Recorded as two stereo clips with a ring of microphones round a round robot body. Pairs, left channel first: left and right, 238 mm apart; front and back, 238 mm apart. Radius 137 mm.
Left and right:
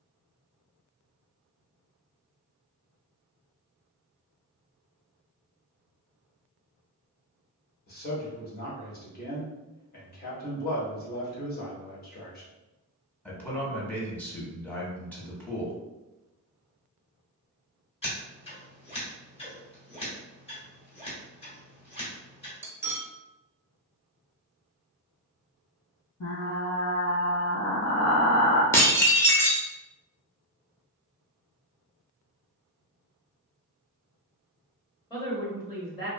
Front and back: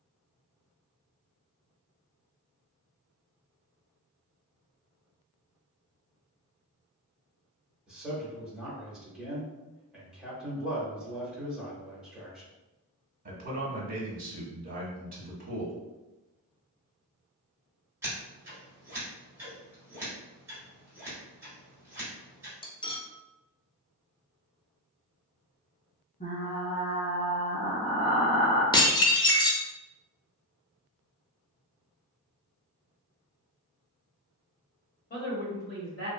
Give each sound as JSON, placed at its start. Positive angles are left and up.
{"t": 7.9, "sound": "a man speaking", "azimuth_deg": 95, "distance_m": 1.1}
{"t": 13.2, "sound": "a man speaking", "azimuth_deg": 170, "distance_m": 1.0}
{"t": 18.0, "sound": "scissors", "azimuth_deg": 110, "distance_m": 1.5}
{"t": 22.6, "sound": "cutlery clinking", "azimuth_deg": -25, "distance_m": 0.5}
{"t": 26.2, "sound": "frying", "azimuth_deg": 65, "distance_m": 0.7}
{"t": 28.7, "sound": "dishes clattering", "azimuth_deg": 30, "distance_m": 0.5}
{"t": 35.1, "sound": "a woman speaking", "azimuth_deg": 25, "distance_m": 1.6}